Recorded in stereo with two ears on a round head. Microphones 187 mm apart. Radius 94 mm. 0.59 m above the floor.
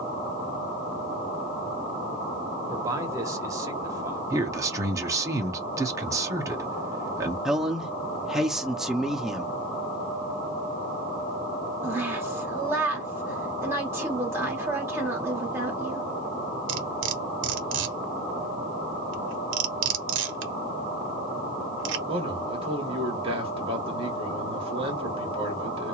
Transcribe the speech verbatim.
For by this is signified. Here the stranger seemed disconcerted, and Helen hastened to meet him. Alas, alas, and I too will die, for I cannot live without you. Oh no, I told him you were daft about the Negro and the philanthropy part of it.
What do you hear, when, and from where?
2.7 s a man speaking: 15° right (ahead or behind), 0.8 m
4.3 s a man speaking: 15° right (ahead or behind), 0.7 m
7.5 s a man speaking: centre (ahead or behind), 0.6 m
11.8 s a woman speaking: 15° right (ahead or behind), 1.7 m
16.7 s cutlery clinking: 65° right (ahead or behind), 0.7 m
22.1 s a man speaking: 30° right (ahead or behind), 1.4 m